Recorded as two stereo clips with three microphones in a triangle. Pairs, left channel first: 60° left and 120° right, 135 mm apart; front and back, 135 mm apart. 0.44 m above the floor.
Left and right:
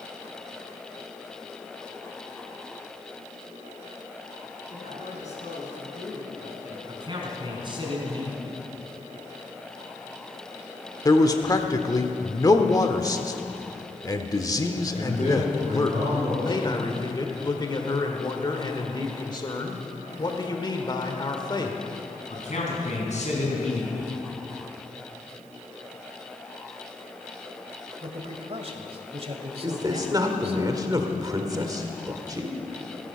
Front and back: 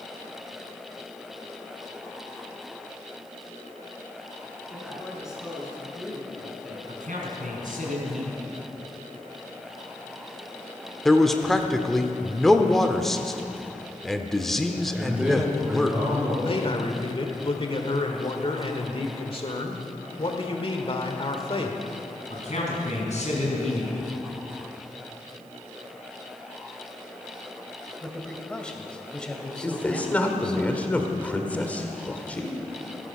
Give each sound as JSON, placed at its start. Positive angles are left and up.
{"t": 4.7, "sound": "a man speaking", "azimuth_deg": 95, "distance_m": 4.5}
{"t": 6.9, "sound": "a man speaking", "azimuth_deg": -175, "distance_m": 3.5}
{"t": 11.1, "sound": "a man speaking", "azimuth_deg": 85, "distance_m": 1.0}
{"t": 14.9, "sound": "a man speaking", "azimuth_deg": 95, "distance_m": 6.0}
{"t": 16.4, "sound": "a man speaking", "azimuth_deg": 20, "distance_m": 1.5}
{"t": 22.3, "sound": "a man speaking", "azimuth_deg": 30, "distance_m": 4.5}
{"t": 28.0, "sound": "a man speaking", "azimuth_deg": -85, "distance_m": 1.9}
{"t": 29.6, "sound": "a man speaking", "azimuth_deg": -75, "distance_m": 1.7}